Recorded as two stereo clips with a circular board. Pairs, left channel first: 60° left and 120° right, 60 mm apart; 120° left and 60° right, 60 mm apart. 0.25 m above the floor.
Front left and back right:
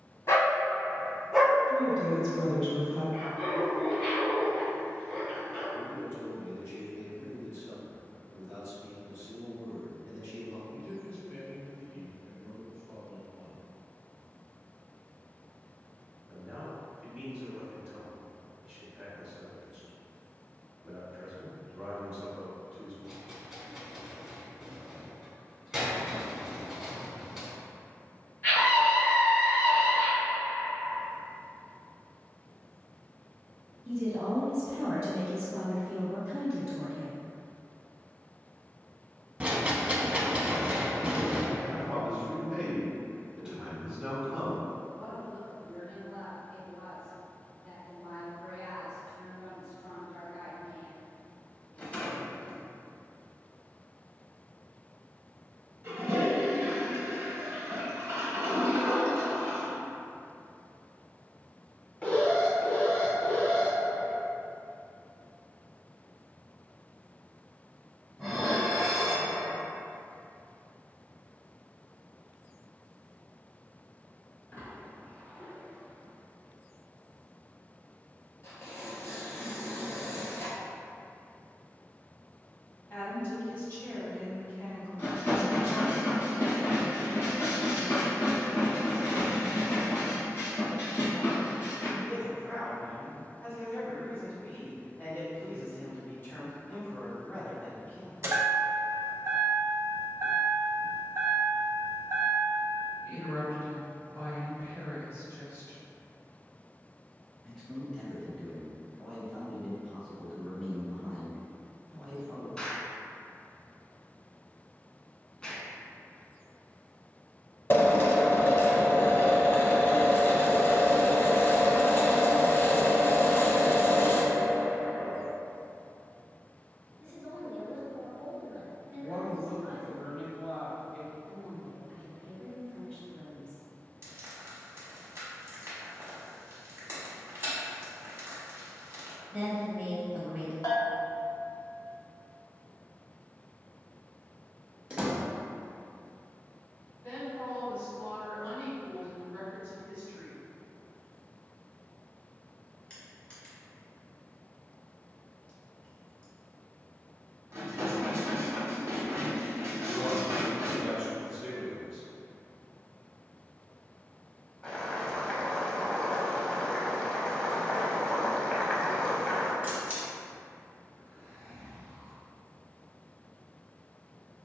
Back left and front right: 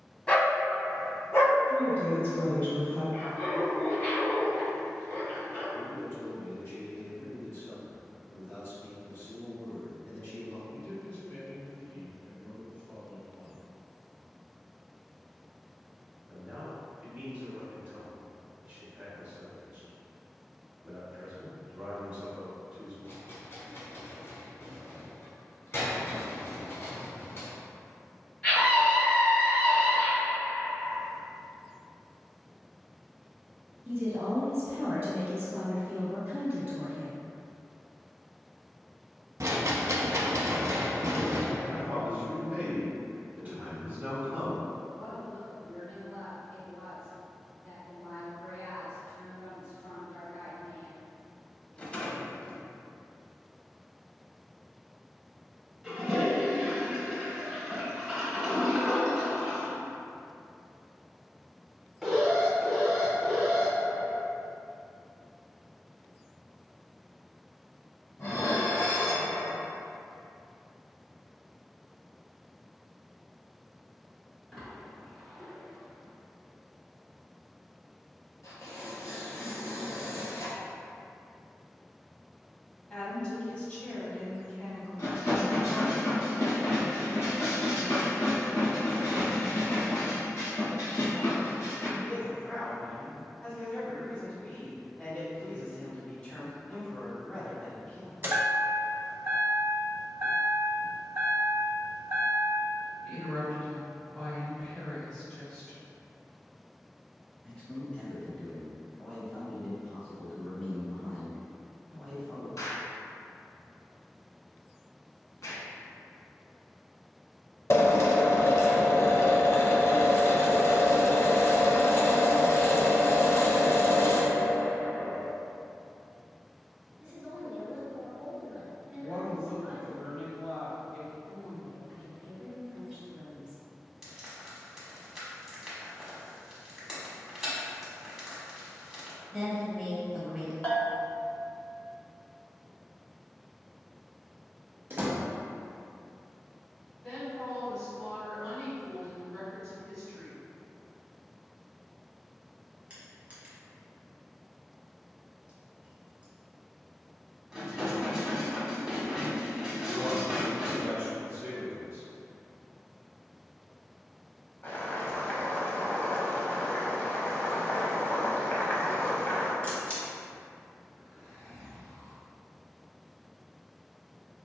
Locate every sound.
0.3 s a dog barking: 55° left, 0.6 m; by 1.6 s 160° left, 1.1 m
1.7 s a woman speaking: 130° left, 1.3 m
3.1 s laughter: 125° left, 1.8 m
5.7 s a man speaking: 85° left, 1.8 m
10.7 s a man speaking: 115° left, 1.7 m
16.3 s a man speaking: 90° right, 1.7 m
23.0 s a rattle: 155° left, 0.9 m
28.4 s a scream: 65° left, 1.9 m
33.9 s a woman speaking: 95° right, 1.7 m
39.4 s a rattle: 55° right, 0.5 m
41.7 s a man speaking: 55° right, 1.3 m
44.9 s a woman speaking: 125° left, 1.4 m
51.8 s a rattle: 85° left, 0.6 m
55.8 s a toilet flushing: 140° right, 1.5 m
62.0 s an alarm: 25° left, 0.9 m
68.2 s dishes clattering: 145° left, 1.4 m
74.5 s a splash: 45° left, 1.5 m
78.4 s tearing paper: 105° left, 1.1 m
82.9 s a woman speaking: 65° left, 1.4 m
85.0 s dishes clattering: 100° left, 1.5 m
92.0 s a man speaking: 65° left, 1.3 m
98.2 s a chime: 95° right, 0.6 m
103.0 s a woman speaking: 75° left, 1.7 m
107.4 s a man speaking: 120° left, 0.9 m
112.6 s an explosion: 135° left, 0.5 m
117.7 s a drill: 100° left, 0.5 m
127.0 s a woman speaking: 115° right, 1.5 m
129.0 s a woman speaking: 105° left, 1.0 m
131.3 s a woman speaking: 5° left, 1.3 m
134.0 s frying: 140° right, 1.0 m
139.3 s a woman speaking: 135° right, 1.1 m
140.6 s a bell: 55° left, 0.6 m
144.9 s a door slam: 60° right, 0.7 m
147.0 s a woman speaking: 75° left, 1.7 m
152.9 s crushing: 5° right, 1.2 m
157.5 s dishes clattering: 135° right, 1.1 m
159.8 s a man speaking: 60° right, 1.5 m
164.6 s boiling: 120° left, 0.6 m
169.6 s a camera shutter: 175° right, 1.2 m
171.0 s a zipper: 100° left, 1.4 m